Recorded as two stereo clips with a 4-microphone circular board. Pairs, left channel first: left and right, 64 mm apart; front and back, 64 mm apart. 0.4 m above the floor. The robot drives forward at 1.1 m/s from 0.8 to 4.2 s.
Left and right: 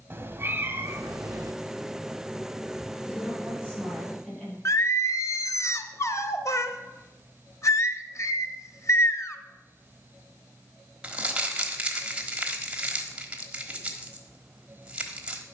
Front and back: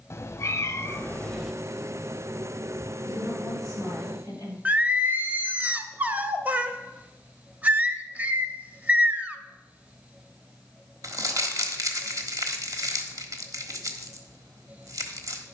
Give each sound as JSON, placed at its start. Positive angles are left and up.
{"t": 0.1, "sound": "a cat meowing", "azimuth_deg": -40, "distance_m": 1.0}
{"t": 3.0, "sound": "a woman speaking", "azimuth_deg": 160, "distance_m": 7.0}
{"t": 4.7, "sound": "singing", "azimuth_deg": 120, "distance_m": 0.8}
{"t": 11.0, "sound": "crumpling", "azimuth_deg": -160, "distance_m": 1.3}